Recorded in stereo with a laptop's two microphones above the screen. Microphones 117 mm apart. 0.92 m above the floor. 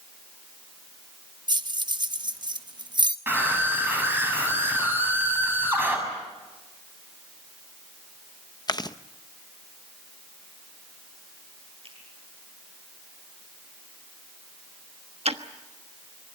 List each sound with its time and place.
1.5 s keys jangling: 40° right (ahead or behind), 0.8 m
3.3 s a scream: 20° right (ahead or behind), 6.5 m
8.7 s chewing: 35° left (ahead or behind), 0.6 m
11.8 s a finger snap: 55° right (ahead or behind), 9 m
15.2 s ticking: 60° right (ahead or behind), 1.1 m